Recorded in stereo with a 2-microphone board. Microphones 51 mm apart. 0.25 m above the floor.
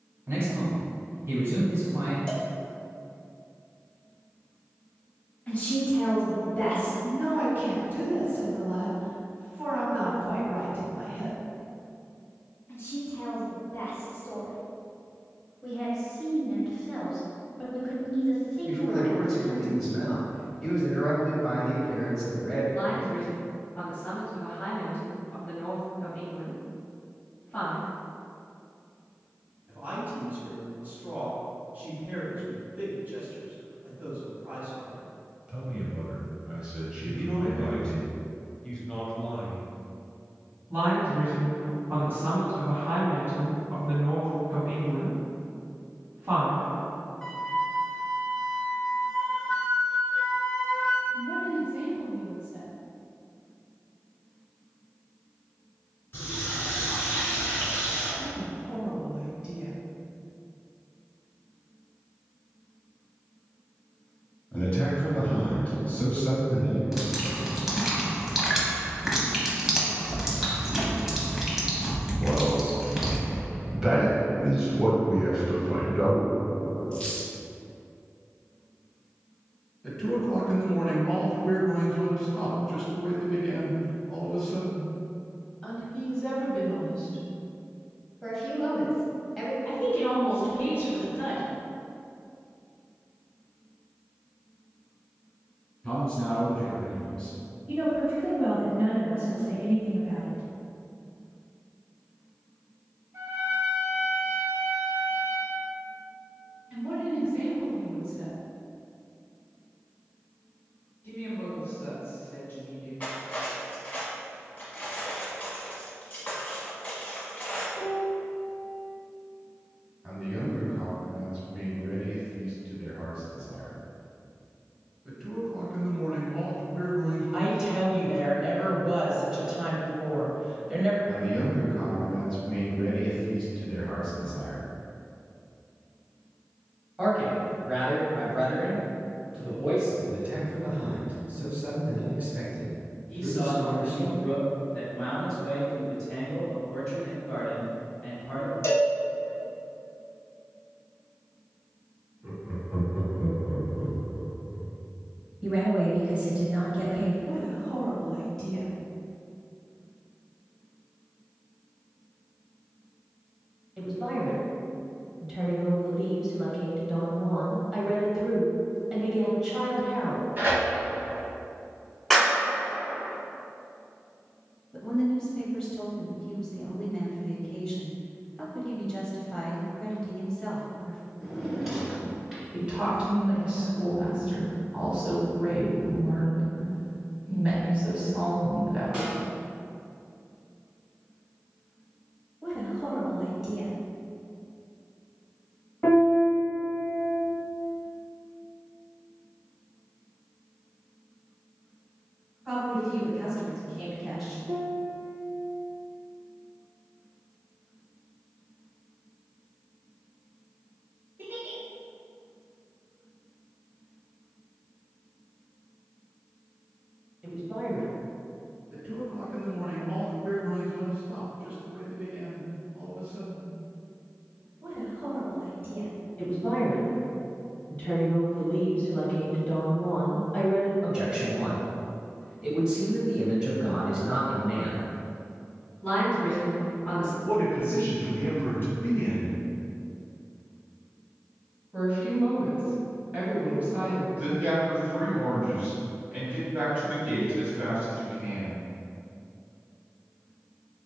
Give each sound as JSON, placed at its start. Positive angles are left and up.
{"t": 0.3, "sound": "a man speaking", "side_deg": -60, "distance_m": 1.9}
{"t": 2.3, "sound": "a cowbell", "side_deg": 15, "distance_m": 0.6}
{"t": 5.5, "sound": "a woman speaking", "side_deg": 25, "distance_m": 1.1}
{"t": 7.0, "sound": "a woman speaking", "side_deg": -45, "distance_m": 1.7}
{"t": 12.7, "sound": "a woman speaking", "side_deg": 50, "distance_m": 1.8}
{"t": 15.6, "sound": "a woman speaking", "side_deg": 0, "distance_m": 1.0}
{"t": 18.6, "sound": "a man speaking", "side_deg": 5, "distance_m": 0.9}
{"t": 22.7, "sound": "a woman speaking", "side_deg": 30, "distance_m": 1.3}
{"t": 29.7, "sound": "a man speaking", "side_deg": -35, "distance_m": 1.8}
{"t": 35.5, "sound": "a man speaking", "side_deg": -15, "distance_m": 1.0}
{"t": 37.0, "sound": "a man speaking", "side_deg": 15, "distance_m": 0.9}
{"t": 40.7, "sound": "a woman speaking", "side_deg": -40, "distance_m": 2.0}
{"t": 47.2, "sound": "a flute", "side_deg": 15, "distance_m": 0.6}
{"t": 51.1, "sound": "a woman speaking", "side_deg": -25, "distance_m": 1.0}
{"t": 56.1, "sound": "a running tap", "side_deg": 45, "distance_m": 1.8}
{"t": 58.2, "sound": "a woman speaking", "side_deg": -20, "distance_m": 1.6}
{"t": 64.5, "sound": "a man speaking", "side_deg": 30, "distance_m": 1.0}
{"t": 66.9, "sound": "dripping", "side_deg": -5, "distance_m": 0.8}
{"t": 72.2, "sound": "a man speaking", "side_deg": -10, "distance_m": 1.2}
{"t": 76.9, "sound": "a dropped coin", "side_deg": 20, "distance_m": 0.9}
{"t": 79.8, "sound": "a man speaking", "side_deg": 5, "distance_m": 1.3}
{"t": 85.6, "sound": "a woman speaking", "side_deg": 15, "distance_m": 1.3}
{"t": 88.2, "sound": "a woman speaking", "side_deg": 0, "distance_m": 1.2}
{"t": 89.7, "sound": "a woman speaking", "side_deg": 40, "distance_m": 1.6}
{"t": 95.8, "sound": "a man speaking", "side_deg": 15, "distance_m": 1.7}
{"t": 97.7, "sound": "a woman speaking", "side_deg": -25, "distance_m": 1.3}
{"t": 103.1, "sound": "a trumpet", "side_deg": -60, "distance_m": 1.5}
{"t": 106.7, "sound": "a woman speaking", "side_deg": -20, "distance_m": 1.9}
{"t": 111.0, "sound": "a woman speaking", "side_deg": 35, "distance_m": 1.7}
{"t": 113.0, "sound": "cutlery clinking", "side_deg": 30, "distance_m": 1.2}
{"t": 117.8, "sound": "a piano", "side_deg": 35, "distance_m": 1.3}
{"t": 120.0, "sound": "a man speaking", "side_deg": -20, "distance_m": 1.6}
{"t": 125.0, "sound": "a man speaking", "side_deg": -5, "distance_m": 1.0}
{"t": 127.3, "sound": "a woman speaking", "side_deg": -10, "distance_m": 0.9}
{"t": 131.1, "sound": "a man speaking", "side_deg": 5, "distance_m": 1.7}
{"t": 137.0, "sound": "a man speaking", "side_deg": -15, "distance_m": 1.7}
{"t": 140.1, "sound": "a man speaking", "side_deg": -35, "distance_m": 1.3}
{"t": 143.1, "sound": "a man speaking", "side_deg": 15, "distance_m": 1.7}
{"t": 148.6, "sound": "a cowbell", "side_deg": 65, "distance_m": 0.8}
{"t": 152.2, "sound": "laughter", "side_deg": -35, "distance_m": 1.7}
{"t": 155.4, "sound": "a woman speaking", "side_deg": -20, "distance_m": 1.1}
{"t": 157.2, "sound": "a woman speaking", "side_deg": 15, "distance_m": 1.3}
{"t": 163.8, "sound": "a woman speaking", "side_deg": -5, "distance_m": 1.0}
{"t": 170.4, "sound": "tearing paper", "side_deg": -40, "distance_m": 1.5}
{"t": 172.1, "sound": "a clap", "side_deg": 0, "distance_m": 1.4}
{"t": 174.7, "sound": "a woman speaking", "side_deg": 15, "distance_m": 0.9}
{"t": 181.2, "sound": "a drawer", "side_deg": 0, "distance_m": 1.9}
{"t": 182.5, "sound": "a woman speaking", "side_deg": -20, "distance_m": 1.5}
{"t": 188.9, "sound": "a snare drum", "side_deg": -20, "distance_m": 1.7}
{"t": 192.4, "sound": "a woman speaking", "side_deg": -10, "distance_m": 1.3}
{"t": 195.8, "sound": "a piano", "side_deg": 40, "distance_m": 1.0}
{"t": 202.4, "sound": "a woman speaking", "side_deg": -5, "distance_m": 1.9}
{"t": 204.5, "sound": "a piano", "side_deg": -85, "distance_m": 0.8}
{"t": 211.2, "sound": "a giggle", "side_deg": -45, "distance_m": 1.2}
{"t": 217.2, "sound": "a woman speaking", "side_deg": -20, "distance_m": 1.0}
{"t": 218.7, "sound": "a man speaking", "side_deg": -20, "distance_m": 1.3}
{"t": 224.6, "sound": "a woman speaking", "side_deg": -35, "distance_m": 1.8}
{"t": 226.2, "sound": "a woman speaking", "side_deg": 30, "distance_m": 1.4}
{"t": 230.8, "sound": "a man speaking", "side_deg": -15, "distance_m": 1.3}
{"t": 235.8, "sound": "a woman speaking", "side_deg": 15, "distance_m": 1.9}
{"t": 237.2, "sound": "a man speaking", "side_deg": 50, "distance_m": 1.5}
{"t": 241.7, "sound": "a woman speaking", "side_deg": -35, "distance_m": 1.3}
{"t": 244.2, "sound": "a man speaking", "side_deg": -25, "distance_m": 1.4}